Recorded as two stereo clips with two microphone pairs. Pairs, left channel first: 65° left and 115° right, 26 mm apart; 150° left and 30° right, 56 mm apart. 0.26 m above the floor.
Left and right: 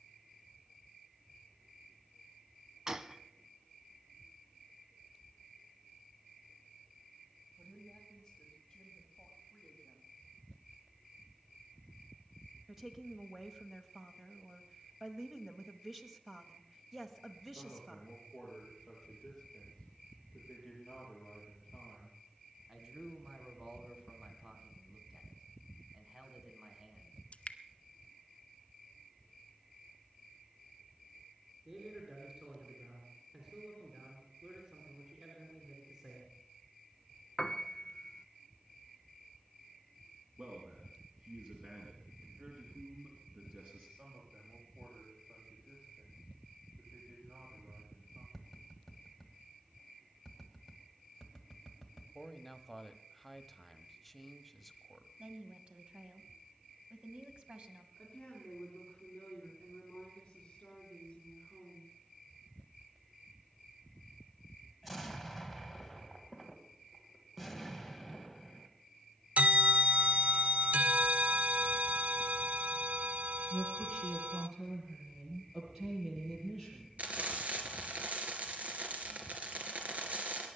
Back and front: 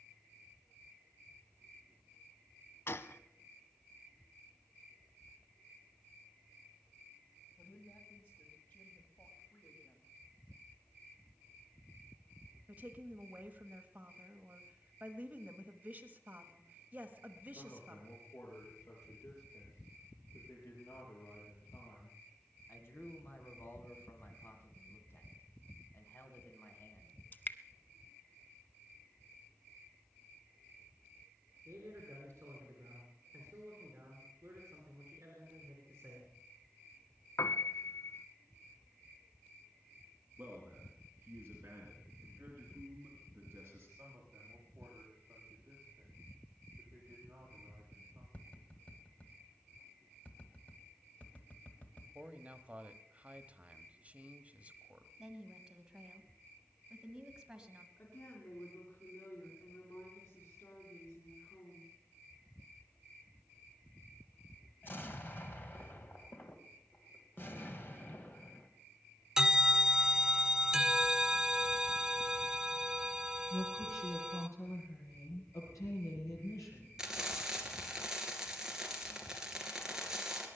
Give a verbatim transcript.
But in that instant, Jim had fought free again. By taking them away from their father, or by leaving them with a vicious father. Yes, a vicious father. Some of them were quartered at such a distance that they did not arrive in time. I drew my revolver from my pocket and looked at it, and held it in my hand. The aviator bellied toward the ground, and still looking down, blurted something which he evidently hated to say. Well then, he is a bandit, compared to whom the desist... Some of them were quartered at such a distance that they did not arrive in time. Ori now thought it high time to change his course. Then he went to the trail, with a new expression on... Again they would look familiar and remind us of stargazing at home. Nor could she, upon telling her name, obtain any admission.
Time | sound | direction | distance
2.9 | a gunshot | 175° left | 0.6 m
7.6 | a woman speaking | 115° left | 1.8 m
12.7 | a woman speaking | 55° right | 1.0 m
17.6 | a man speaking | 150° left | 6 m
22.7 | a man speaking | straight behind | 2.5 m
27.3 | dripping | 90° left | 0.6 m
31.6 | a man speaking | 70° right | 3.5 m
37.4 | a piano | 135° left | 0.7 m
40.4 | a man speaking | 85° right | 2.5 m
44.0 | a man speaking | 90° right | 8 m
48.3 | tapping | 155° left | 1.5 m
52.1 | a man speaking | 25° right | 1.0 m
55.2 | a woman speaking | 105° right | 1.6 m
58.0 | a woman speaking | 120° left | 3.5 m
64.8 | an explosion | 155° left | 1.6 m
69.4 | a bell | 110° right | 0.6 m
73.5 | a woman speaking | 165° left | 8.5 m
77.0 | frying | 110° right | 2 m